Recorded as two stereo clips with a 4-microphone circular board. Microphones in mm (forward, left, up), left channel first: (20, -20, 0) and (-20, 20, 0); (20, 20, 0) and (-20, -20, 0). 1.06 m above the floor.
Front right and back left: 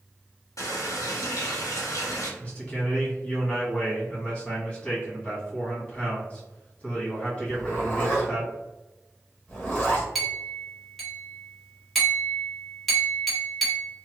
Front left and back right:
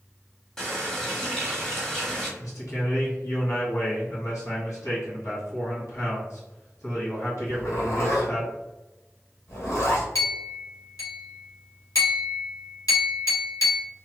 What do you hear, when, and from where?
0.6 s a running tap: 35° right, 0.9 m
2.4 s a man speaking: 20° left, 1.5 m
7.5 s a zipper: 20° left, 1.3 m
10.2 s a clink: 45° left, 1.3 m